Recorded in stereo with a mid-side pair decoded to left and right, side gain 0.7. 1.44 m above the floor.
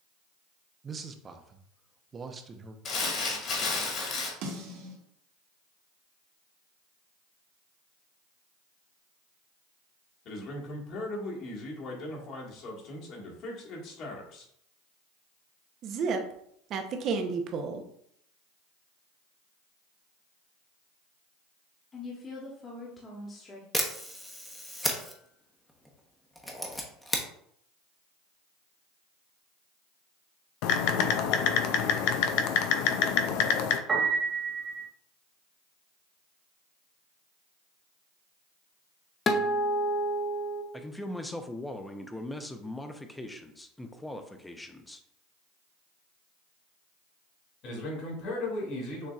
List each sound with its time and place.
0.8 s a man speaking: 25° right, 0.7 m
2.9 s crumpling: 45° left, 1.9 m
4.4 s a snare drum: 65° right, 1.6 m
10.2 s a man speaking: 55° left, 1.8 m
15.8 s a woman speaking: 50° right, 0.8 m
21.9 s a woman speaking: 25° left, 1.2 m
23.7 s a camera shutter: straight ahead, 0.9 m
30.6 s typing on a keyboard: 70° left, 0.5 m
33.9 s a piano: 30° right, 1.5 m
39.3 s a guitar: 30° left, 0.7 m
40.7 s a man speaking: 10° left, 0.7 m
47.6 s a man speaking: 55° left, 2.5 m